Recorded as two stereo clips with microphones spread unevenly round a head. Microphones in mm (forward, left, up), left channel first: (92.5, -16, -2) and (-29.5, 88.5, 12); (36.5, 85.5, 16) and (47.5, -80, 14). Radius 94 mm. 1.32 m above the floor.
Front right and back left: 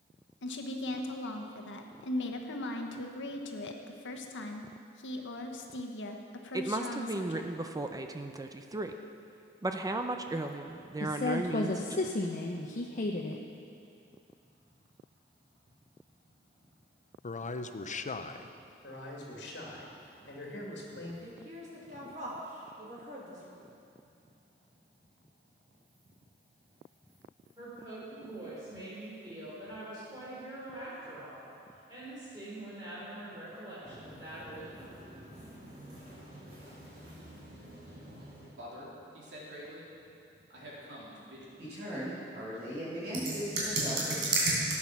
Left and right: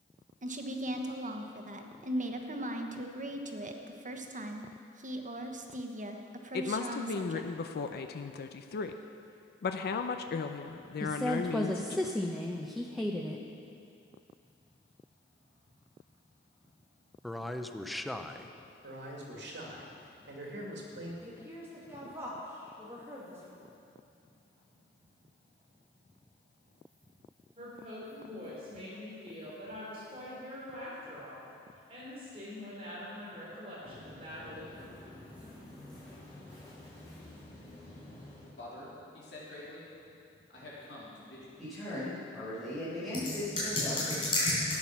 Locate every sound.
0.4 s a woman speaking: 40° right, 1.2 m
6.5 s a woman speaking: 75° left, 0.6 m
11.0 s a woman speaking: 5° left, 0.8 m
17.2 s a man speaking: 5° left, 0.7 m
18.8 s a man speaking: 75° right, 2.5 m
21.2 s a woman speaking: 165° right, 2.5 m
27.6 s a woman speaking: 150° right, 3.5 m
33.9 s footsteps: 130° right, 2.5 m; by 38.5 s 155° left, 5.5 m
38.6 s a man speaking: 130° left, 3.5 m
41.6 s a man speaking: 175° right, 5.5 m
43.1 s typing on a keyboard: 160° left, 3 m